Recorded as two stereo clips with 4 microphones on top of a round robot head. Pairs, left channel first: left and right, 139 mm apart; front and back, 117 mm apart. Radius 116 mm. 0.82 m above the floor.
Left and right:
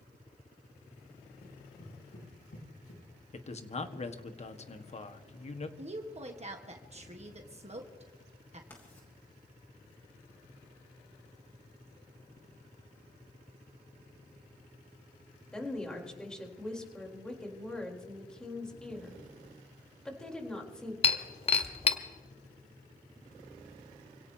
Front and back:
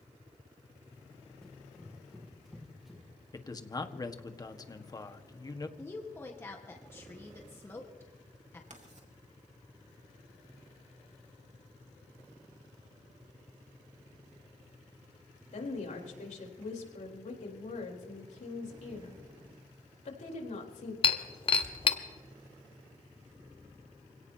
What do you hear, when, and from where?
1.4 s running footsteps: 90° left, 5.5 m; by 3.0 s 95° left, 6.5 m
3.3 s a man speaking: 55° left, 1.7 m
5.8 s a woman speaking: 65° right, 1.6 m
8.7 s writing: 165° left, 3 m
15.5 s a woman speaking: 5° left, 4 m
21.0 s breaking glass: 45° left, 1.4 m